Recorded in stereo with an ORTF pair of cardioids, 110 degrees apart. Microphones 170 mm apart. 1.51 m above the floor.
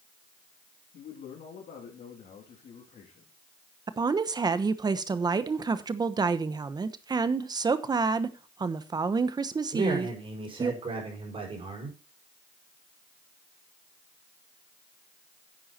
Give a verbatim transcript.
He would learn all about it, no doubt, if he were patient. Upon his head he placed a light and comfortable diving helmet, and, so clad, on the following Christmas "Come here, Eve, Aunt Amy," he said, grabbing him by the arm.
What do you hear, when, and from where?
0.9 s a man speaking: 65° left, 3.5 m; by 3.3 s 40° left, 3.5 m
3.9 s a woman speaking: 25° right, 1.1 m
9.7 s a man speaking: 35° right, 5.5 m